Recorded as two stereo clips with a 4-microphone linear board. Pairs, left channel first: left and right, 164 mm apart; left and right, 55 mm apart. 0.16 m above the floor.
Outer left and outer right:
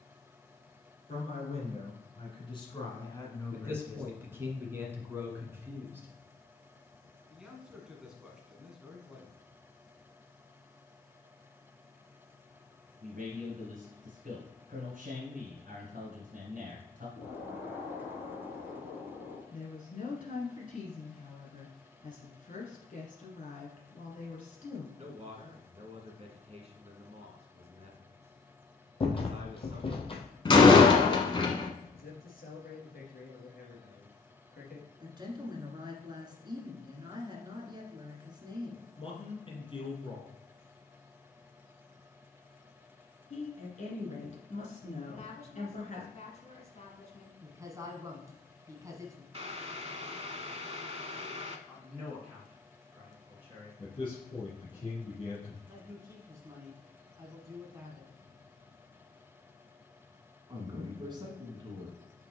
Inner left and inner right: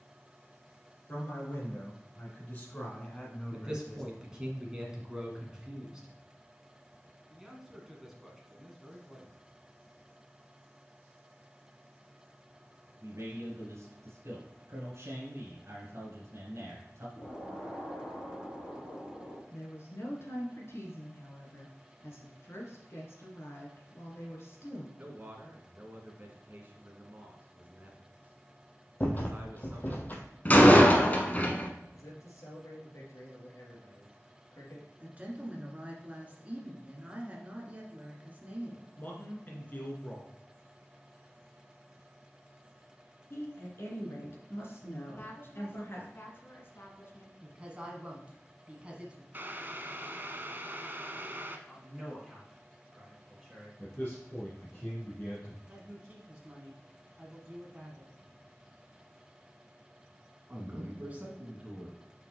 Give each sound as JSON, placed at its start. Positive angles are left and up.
{"t": 1.1, "sound": "a man speaking", "side_deg": 45, "distance_m": 3.0}
{"t": 3.5, "sound": "a man speaking", "side_deg": -15, "distance_m": 1.6}
{"t": 7.3, "sound": "a man speaking", "side_deg": -5, "distance_m": 1.5}
{"t": 13.0, "sound": "a man speaking", "side_deg": -55, "distance_m": 2.5}
{"t": 17.2, "sound": "an explosion", "side_deg": 65, "distance_m": 3.5}
{"t": 19.5, "sound": "a woman speaking", "side_deg": 55, "distance_m": 1.6}
{"t": 25.0, "sound": "a man speaking", "side_deg": -40, "distance_m": 1.5}
{"t": 29.0, "sound": "a rattle", "side_deg": 35, "distance_m": 1.3}
{"t": 30.4, "sound": "a door slam", "side_deg": 30, "distance_m": 1.0}
{"t": 31.9, "sound": "a man speaking", "side_deg": 65, "distance_m": 2.5}
{"t": 35.0, "sound": "a woman speaking", "side_deg": -25, "distance_m": 1.7}
{"t": 39.0, "sound": "a man speaking", "side_deg": 35, "distance_m": 1.6}
{"t": 43.3, "sound": "a woman speaking", "side_deg": 45, "distance_m": 2.5}
{"t": 45.1, "sound": "a woman speaking", "side_deg": 45, "distance_m": 1.3}
{"t": 47.4, "sound": "a woman speaking", "side_deg": -20, "distance_m": 1.3}
{"t": 49.3, "sound": "boiling", "side_deg": -40, "distance_m": 0.6}
{"t": 51.7, "sound": "a man speaking", "side_deg": -10, "distance_m": 2.0}
{"t": 53.8, "sound": "a man speaking", "side_deg": 35, "distance_m": 2.0}
{"t": 55.6, "sound": "a man speaking", "side_deg": -20, "distance_m": 1.2}
{"t": 60.5, "sound": "a man speaking", "side_deg": -25, "distance_m": 1.8}